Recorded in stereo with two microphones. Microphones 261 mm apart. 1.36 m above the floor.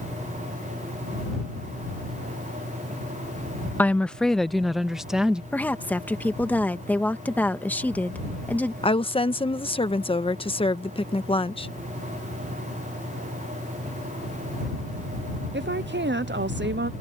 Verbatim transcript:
I am afraid I do not understand you. Perhaps after people died, they walked about as she did, and did... I will send some of the servants over to serve the picnic lunch. If I can't, I'll save on...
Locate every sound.
3.8 s a woman speaking: 5° left (ahead or behind); by 5.4 s 5° right (ahead or behind)
5.5 s a woman speaking: 5° left (ahead or behind)
8.8 s a woman speaking: 20° left (ahead or behind)
15.5 s a woman speaking: 40° right (ahead or behind)